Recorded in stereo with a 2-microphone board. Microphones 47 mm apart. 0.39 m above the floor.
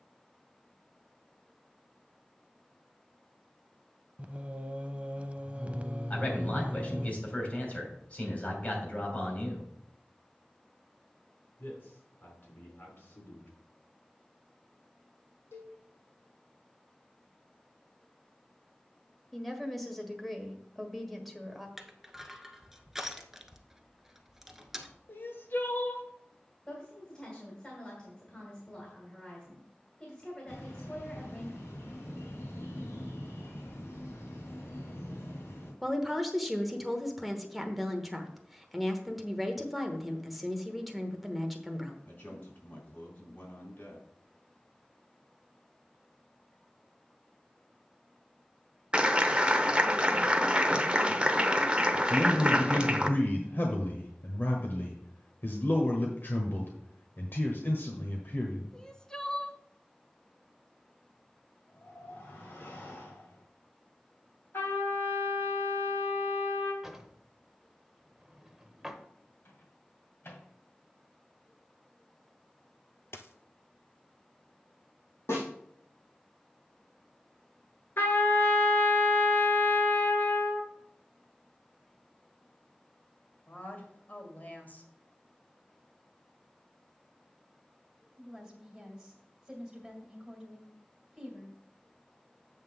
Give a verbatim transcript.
I reckon my question gets the first answer, seeing as I've got the drop on you. This ought to be absolute. He never misses a degree, obedient to her op- Please don't! Focusing his attention with some reluctance upon this blot on the horizon, he discovered that the exfoliator of rain... While he polished the shoes, he told his plans to Captain Bill and Trot, and asked them to be ready to fly with him as soon as he returned with the magic umbrella. I jumped into my clothes and went on deck. Gabriel began to breathe heavily and rapidly. His lower lip trembled, and tears instantly appeared in... Please don't! Alas. Bless me, yes, said Mister Bethany cordially. Fever.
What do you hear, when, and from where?
4.2 s singing: 30° right (ahead or behind), 0.5 m
6.1 s a man speaking: 35° left (ahead or behind), 3 m
11.6 s a man speaking: 55° left (ahead or behind), 4 m
15.5 s a cowbell: 60° left (ahead or behind), 3 m
19.3 s a woman speaking: centre (ahead or behind), 1.4 m
21.8 s crushing: 5° right (ahead or behind), 0.8 m
25.1 s crying: 50° left (ahead or behind), 1.1 m
26.7 s a woman speaking: 25° left (ahead or behind), 2.5 m
30.5 s a bird: 65° left (ahead or behind), 3.5 m
35.8 s a woman speaking: centre (ahead or behind), 1.0 m
42.0 s a man speaking: 50° left (ahead or behind), 3 m
48.9 s a clap: 20° right (ahead or behind), 0.7 m
52.1 s a man speaking: 50° left (ahead or behind), 1.1 m
58.7 s crying: 10° left (ahead or behind), 0.6 m
61.7 s a whoosh: 50° left (ahead or behind), 2.5 m
64.5 s a trumpet: 65° left (ahead or behind), 2.5 m
66.8 s a drawer: 5° right (ahead or behind), 0.8 m
69.5 s a microwave: 60° left (ahead or behind), 2 m
73.1 s a dropped coin: 65° left (ahead or behind), 0.8 m
75.3 s a snare drum: 65° left (ahead or behind), 4.5 m
78.0 s a trumpet: 55° left (ahead or behind), 1.5 m
83.5 s a woman speaking: 35° left (ahead or behind), 1.9 m
88.2 s a woman speaking: 5° right (ahead or behind), 2 m